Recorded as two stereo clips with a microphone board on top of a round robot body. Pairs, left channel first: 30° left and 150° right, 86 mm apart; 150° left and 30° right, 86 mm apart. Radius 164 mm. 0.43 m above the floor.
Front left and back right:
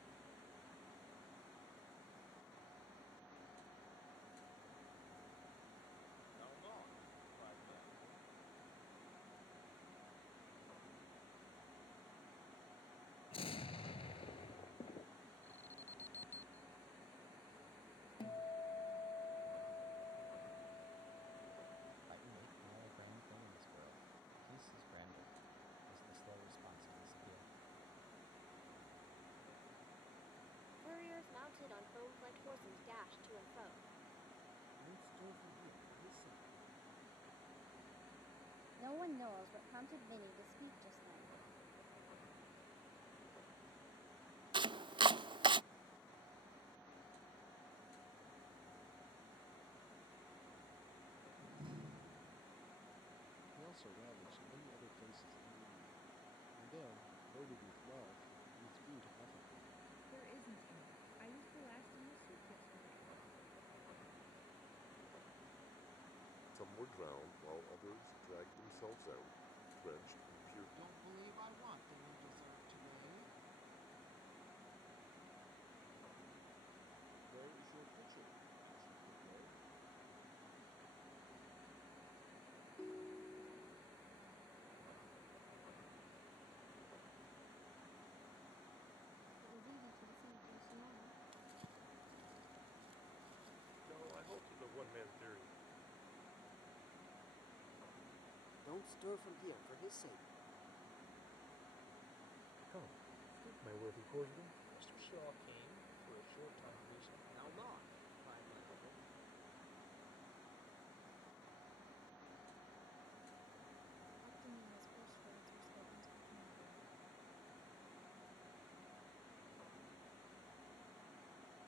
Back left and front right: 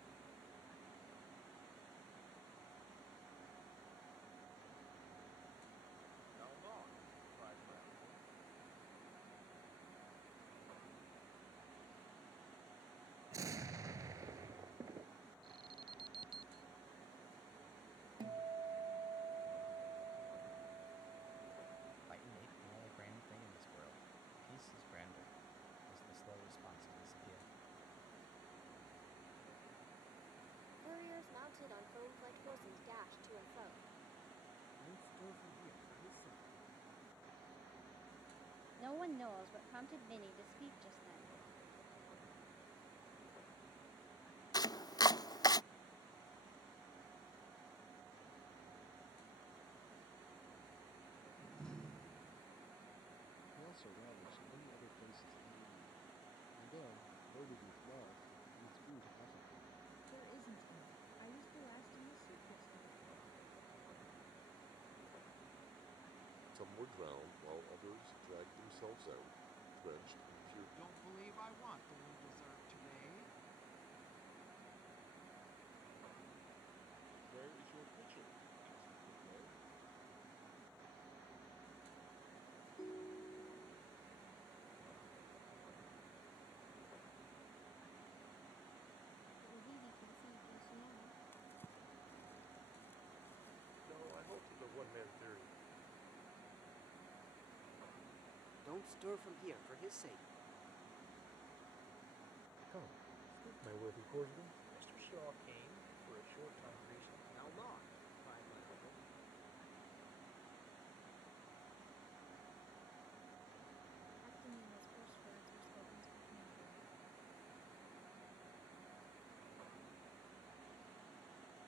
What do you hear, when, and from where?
6.4 s a man speaking: 25° left
13.3 s an explosion: 25° left
15.4 s an alarm: 35° right
18.2 s a guitar: straight ahead
22.1 s a man speaking: 125° right
30.8 s a woman speaking: 75° right
34.8 s a man speaking: 145° right
38.8 s a woman speaking: 110° right
44.5 s chopping: 170° right
51.4 s a door slam: 130° right
53.6 s a man speaking: 120° left
60.1 s a woman speaking: 105° left
66.5 s a man speaking: 25° right
70.8 s a woman speaking: 130° right
77.3 s a man speaking: 105° right
82.8 s a ringtone: 105° left
89.4 s a woman speaking: 160° left
91.3 s a drawer: 145° right
93.9 s a man speaking: 80° right
98.7 s a man speaking: 50° left
102.7 s a man speaking: 90° right
104.7 s a man speaking: 35° left
107.3 s a man speaking: 175° right
114.2 s a woman speaking: 105° right